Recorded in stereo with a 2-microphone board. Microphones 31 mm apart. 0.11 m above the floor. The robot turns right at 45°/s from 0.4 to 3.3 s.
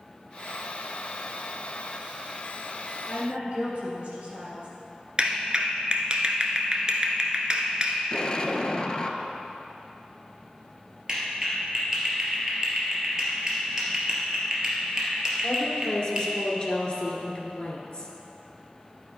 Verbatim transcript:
I'm not guilty, Mister Styles. Every place was full of jealousy and complaints.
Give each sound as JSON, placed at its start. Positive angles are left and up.
{"t": 3.1, "sound": "a woman speaking", "side_deg": -35, "distance_m": 2.5}
{"t": 5.2, "sound": "a clap", "side_deg": -30, "distance_m": 1.0}
{"t": 8.1, "sound": "an explosion", "side_deg": 30, "distance_m": 0.6}
{"t": 11.1, "sound": "a clap", "side_deg": -20, "distance_m": 2.5}
{"t": 15.4, "sound": "a woman speaking", "side_deg": 30, "distance_m": 1.9}